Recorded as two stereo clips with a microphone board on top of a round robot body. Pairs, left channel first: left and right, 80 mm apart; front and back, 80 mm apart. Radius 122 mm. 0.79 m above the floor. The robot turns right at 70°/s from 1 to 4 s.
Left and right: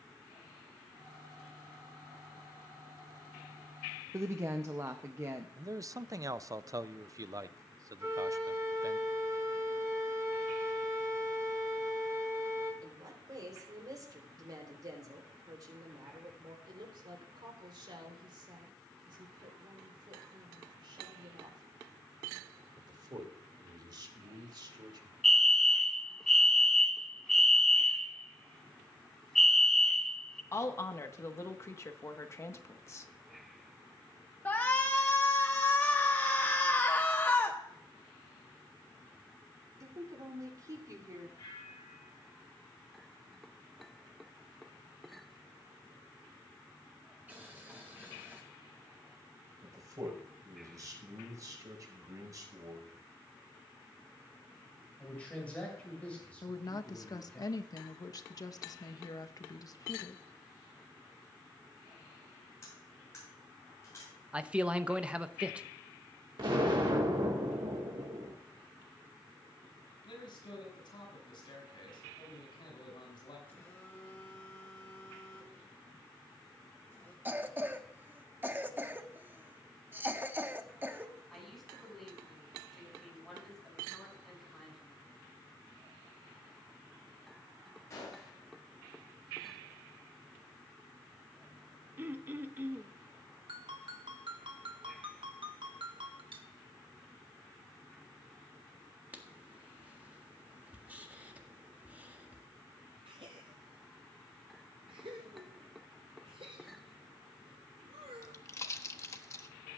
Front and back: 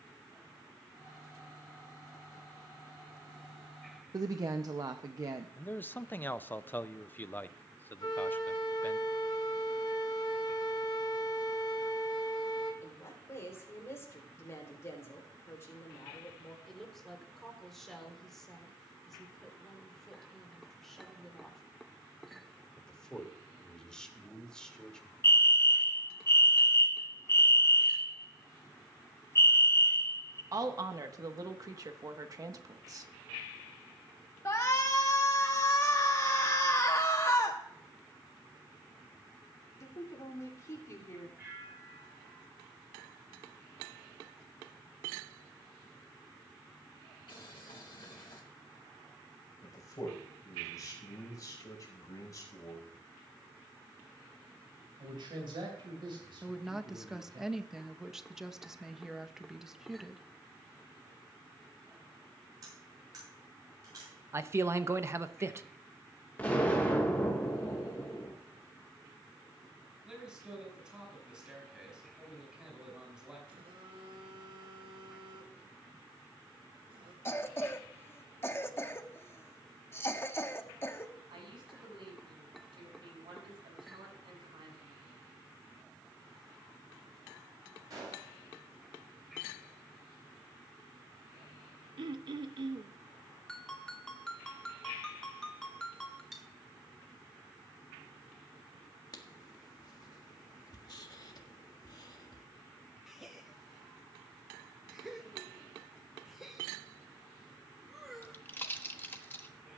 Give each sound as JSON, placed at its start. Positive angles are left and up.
{"t": 4.1, "sound": "a woman speaking", "azimuth_deg": -145, "distance_m": 0.8}
{"t": 5.6, "sound": "a man speaking", "azimuth_deg": -60, "distance_m": 0.6}
{"t": 8.0, "sound": "a flute", "azimuth_deg": -35, "distance_m": 3.5}
{"t": 12.8, "sound": "a woman speaking", "azimuth_deg": -55, "distance_m": 3.5}
{"t": 16.7, "sound": "a woman speaking", "azimuth_deg": -85, "distance_m": 3.5}
{"t": 22.8, "sound": "a man speaking", "azimuth_deg": -80, "distance_m": 2.5}
{"t": 25.2, "sound": "a fire alarm", "azimuth_deg": 10, "distance_m": 1.8}
{"t": 30.5, "sound": "a woman speaking", "azimuth_deg": 140, "distance_m": 1.4}
{"t": 34.5, "sound": "a shout", "azimuth_deg": 30, "distance_m": 1.3}
{"t": 39.8, "sound": "a woman speaking", "azimuth_deg": -50, "distance_m": 3.0}
{"t": 41.4, "sound": "a bell", "azimuth_deg": 125, "distance_m": 7.5}
{"t": 47.3, "sound": "boiling", "azimuth_deg": -25, "distance_m": 2.5}
{"t": 49.6, "sound": "a man speaking", "azimuth_deg": -45, "distance_m": 5.5}
{"t": 55.0, "sound": "a man speaking", "azimuth_deg": 160, "distance_m": 6.5}
{"t": 56.4, "sound": "a woman speaking", "azimuth_deg": 95, "distance_m": 1.1}
{"t": 62.6, "sound": "cutlery clinking", "azimuth_deg": 140, "distance_m": 7.5}
{"t": 64.3, "sound": "a man speaking", "azimuth_deg": -155, "distance_m": 0.9}
{"t": 66.4, "sound": "an explosion", "azimuth_deg": -70, "distance_m": 2.5}
{"t": 70.0, "sound": "a man speaking", "azimuth_deg": 100, "distance_m": 6.5}
{"t": 73.5, "sound": "a phone buzzing", "azimuth_deg": 155, "distance_m": 1.7}
{"t": 77.2, "sound": "a cough", "azimuth_deg": -40, "distance_m": 1.3}
{"t": 81.3, "sound": "a woman speaking", "azimuth_deg": 175, "distance_m": 7.0}
{"t": 87.9, "sound": "a gunshot", "azimuth_deg": 140, "distance_m": 8.0}
{"t": 92.0, "sound": "throat clearing", "azimuth_deg": -155, "distance_m": 0.7}
{"t": 93.5, "sound": "a ringtone", "azimuth_deg": -85, "distance_m": 1.6}
{"t": 96.3, "sound": "cutlery clinking", "azimuth_deg": -95, "distance_m": 1.6}
{"t": 99.1, "sound": "writing", "azimuth_deg": -25, "distance_m": 1.7}
{"t": 103.1, "sound": "a gasp", "azimuth_deg": -95, "distance_m": 0.7}
{"t": 108.2, "sound": "a pop", "azimuth_deg": 55, "distance_m": 1.3}